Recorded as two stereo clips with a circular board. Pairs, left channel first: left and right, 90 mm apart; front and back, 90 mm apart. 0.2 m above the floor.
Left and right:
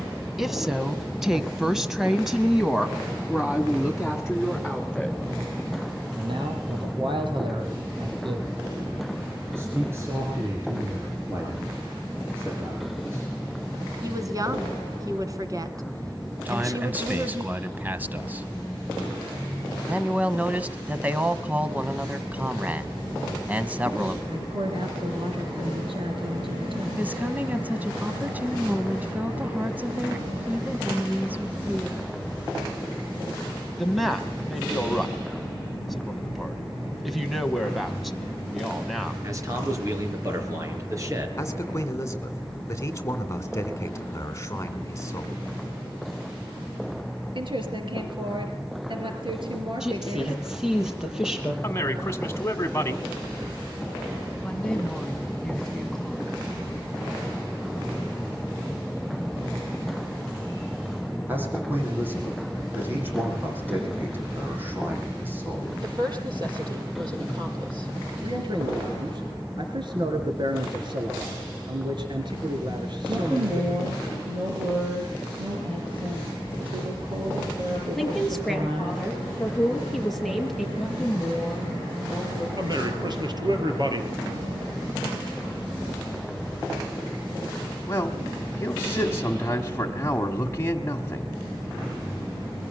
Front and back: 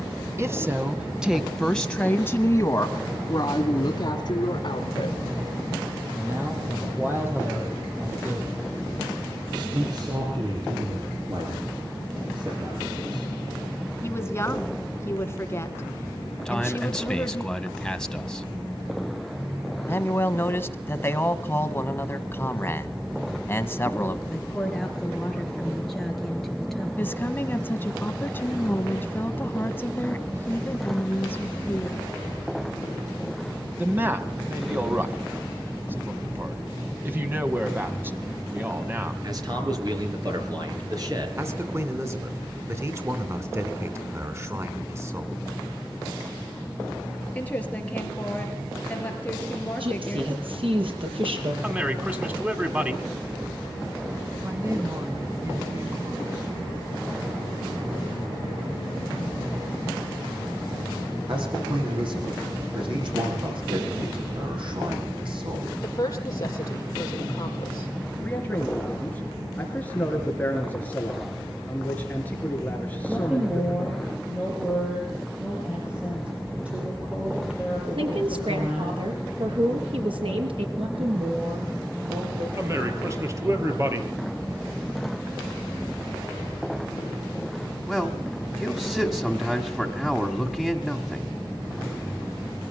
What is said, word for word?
If so, take first train to New York, where I will look after your outfit." And now her quiet heart had failed. "Speak softly, dear wife," said Lazarus. "He was young, he would forget." Time and, and space glided past us. Samuel noticed that they all called one another comrade, and several of them poured out the water from each other into the tub. His coming at such an opportune moment filled the hearts of their heathen enemies with fear. "The map may be all right," said one of the party, "if you know whereabouts we all now." As Tom was wheeling the butterfly into the shed, "Ask for Queen Elizabeth, that each one of us dedicated her a shrine in his soul." Interest then came forward and went through two more figures. Had seized the fishbowl. "A Merry Christmas to everybody." Monday morning, interview closed. "Ask for Queen Elizabeth, that each one of us dedicated her a shrine in his soul." The first necessity was an accomplice. Reentering the lounge, I first noted the Baron Priscilla, on which antiquity lavished so many more, no word, no accent, to the cold air. Lincoln's grandfather, for whom he was named a nothing more, no "A Merry Christmas to everybody." Well, he'll sit sometimes for an hour looking at nothing.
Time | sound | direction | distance
0.4 | a woman speaking | 175° right | 1.1 m
6.2 | a man speaking | 115° right | 5.5 m
9.6 | a man speaking | 150° right | 4 m
14.0 | a woman speaking | 55° right | 1.7 m
16.4 | a man speaking | 70° right | 1.0 m
19.9 | a man speaking | 35° right | 1.1 m
24.3 | a woman speaking | 90° right | 3 m
27.0 | a woman speaking | 40° right | 1.1 m
33.8 | a man speaking | straight behind | 1.3 m
39.2 | a man speaking | 140° right | 4 m
41.4 | a man speaking | 135° left | 2 m
47.4 | a woman speaking | 75° right | 4 m
49.8 | a woman speaking | 175° right | 6.5 m
51.6 | a man speaking | 125° left | 1.9 m
54.4 | a woman speaking | 170° left | 1.8 m
61.3 | a man speaking | 160° right | 9.5 m
65.8 | a woman speaking | 55° right | 5 m
68.2 | a man speaking | 70° right | 3 m
73.1 | a woman speaking | 105° right | 5.5 m
78.0 | a woman speaking | 175° left | 4.5 m
80.8 | a woman speaking | straight behind | 8.5 m
82.6 | a man speaking | 125° right | 3.5 m
87.9 | a man speaking | 100° left | 1.5 m